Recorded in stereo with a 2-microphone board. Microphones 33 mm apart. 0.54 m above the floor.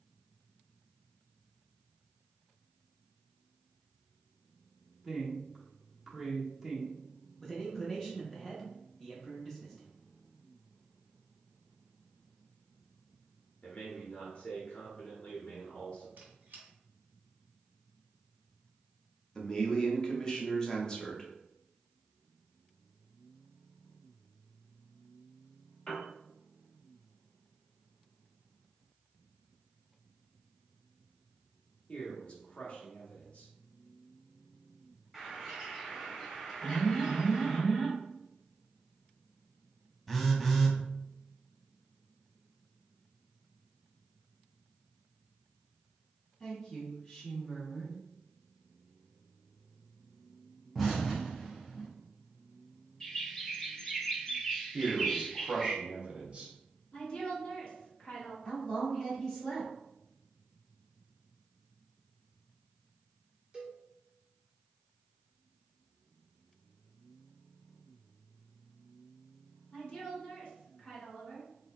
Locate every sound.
5.0 s a woman speaking: 5° left (ahead or behind), 1.3 m
7.4 s a man speaking: 10° left (ahead or behind), 0.8 m
13.6 s a man speaking: 40° left (ahead or behind), 1.1 m
16.2 s a squeak: 55° right (ahead or behind), 1.5 m
19.4 s a man speaking: 25° left (ahead or behind), 0.8 m
25.9 s a piano: 20° left (ahead or behind), 1.3 m
31.9 s a man speaking: 35° left (ahead or behind), 1.0 m
35.1 s a bird: centre (ahead or behind), 1.8 m
36.6 s an alarm: 20° left (ahead or behind), 1.1 m
40.1 s a phone buzzing: 5° left (ahead or behind), 0.6 m
46.4 s a woman speaking: 25° left (ahead or behind), 1.5 m
50.8 s an explosion: 5° right (ahead or behind), 1.7 m
53.0 s a bird: 15° left (ahead or behind), 1.0 m
54.7 s a man speaking: 35° right (ahead or behind), 1.2 m
56.9 s a woman speaking: 35° left (ahead or behind), 1.2 m
58.5 s a woman speaking: 15° left (ahead or behind), 1.5 m
63.5 s a cowbell: 20° right (ahead or behind), 1.2 m
69.7 s a woman speaking: 30° left (ahead or behind), 1.7 m